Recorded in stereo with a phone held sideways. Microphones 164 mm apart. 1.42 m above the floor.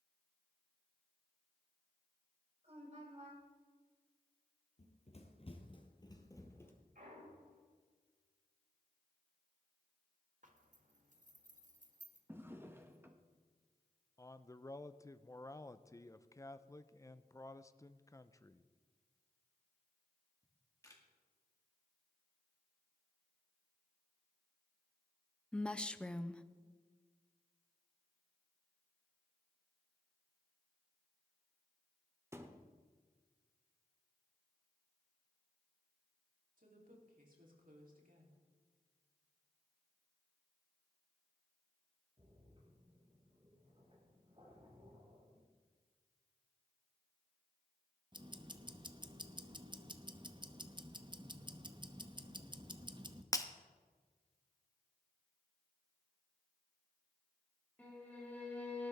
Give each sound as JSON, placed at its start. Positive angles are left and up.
{"t": 2.6, "sound": "a woman speaking", "side_deg": -40, "distance_m": 5.0}
{"t": 4.8, "sound": "running footsteps", "side_deg": 45, "distance_m": 1.9}
{"t": 7.0, "sound": "a clunk", "side_deg": -60, "distance_m": 7.5}
{"t": 10.4, "sound": "a zipper", "side_deg": -50, "distance_m": 1.6}
{"t": 12.3, "sound": "a drawer", "side_deg": -15, "distance_m": 1.0}
{"t": 14.2, "sound": "a man speaking", "side_deg": 20, "distance_m": 0.5}
{"t": 20.4, "sound": "a camera shutter", "side_deg": 20, "distance_m": 1.9}
{"t": 25.5, "sound": "a woman speaking", "side_deg": 5, "distance_m": 0.6}
{"t": 32.3, "sound": "a thud", "side_deg": -15, "distance_m": 1.1}
{"t": 36.6, "sound": "a woman speaking", "side_deg": -60, "distance_m": 3.5}
{"t": 42.2, "sound": "a splash", "side_deg": -35, "distance_m": 6.0}
{"t": 48.1, "sound": "ticking", "side_deg": -30, "distance_m": 0.8}
{"t": 53.3, "sound": "breaking glass", "side_deg": 20, "distance_m": 0.8}
{"t": 57.8, "sound": "a violin", "side_deg": 10, "distance_m": 4.0}